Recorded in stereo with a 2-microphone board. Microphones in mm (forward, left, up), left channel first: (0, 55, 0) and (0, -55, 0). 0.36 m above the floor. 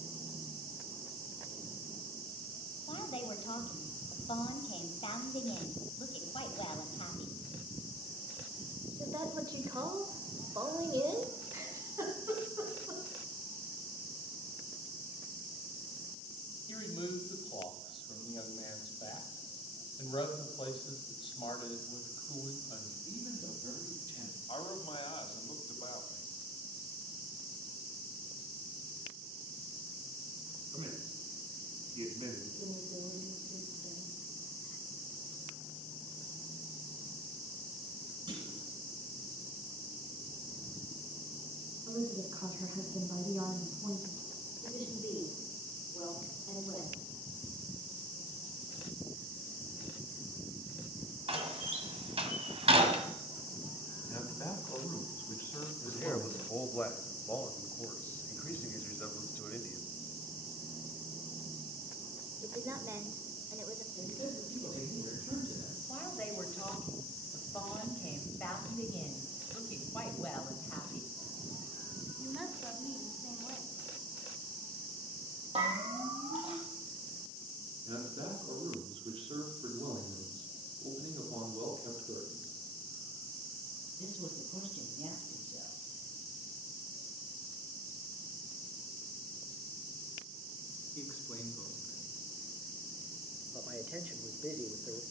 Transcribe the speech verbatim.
While they were talking, the fawn came bounding in, looking quite well and happy. Is that what you call falling in? He removed the cloths from the young man's back and rubbed the places that smarted with cooling honey. Even though very gentle. I rubbed my eyes and looked about me. Come in. He admitted. Elizabeth caught her husband by the arm and pointed. Division B. Well, and when? Now the back are rooms which served his hair was all black, bald and coarse, increasing his resemblance to an Indian. It did not mend, and it was a food. While they were talking, the fawn came bounding in, looking quite well and happy. You must love me the same way. And at the back are rooms which served for dwelling rooms, opening upon well-kept gardens. This was the question he asked himself. He explained those things. But my attention was busy with the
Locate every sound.
2.9 s a woman speaking: 55° left (ahead or behind), 1.8 m
9.0 s a woman speaking: 35° right (ahead or behind), 0.9 m
11.5 s a giggle: 30° right (ahead or behind), 3 m
16.7 s a man speaking: 50° left (ahead or behind), 2.5 m
23.1 s a man speaking: 35° right (ahead or behind), 5.5 m
24.5 s a man speaking: 60° left (ahead or behind), 1.9 m
30.7 s a man speaking: 60° right (ahead or behind), 4 m
32.6 s a woman speaking: 75° right (ahead or behind), 7.5 m
38.3 s a clunk: 45° right (ahead or behind), 3.5 m
41.9 s a woman speaking: 40° right (ahead or behind), 3 m
44.6 s a woman speaking: 30° left (ahead or behind), 3 m
51.3 s a door slam: 60° right (ahead or behind), 1.8 m
54.1 s a man speaking: 25° left (ahead or behind), 2 m
55.8 s a man speaking: 15° left (ahead or behind), 1.4 m
62.4 s a woman speaking: 25° right (ahead or behind), 0.9 m
64.0 s a man speaking: 55° right (ahead or behind), 4 m
65.9 s a woman speaking: 15° left (ahead or behind), 1.9 m
72.2 s a woman speaking: centre (ahead or behind), 2 m
75.5 s a bell: 75° right (ahead or behind), 6 m
77.8 s a man speaking: 55° right (ahead or behind), 4 m
84.0 s a man speaking: 80° right, 6 m
91.0 s a man speaking: 20° left (ahead or behind), 2.5 m
93.5 s a man speaking: 10° right (ahead or behind), 0.8 m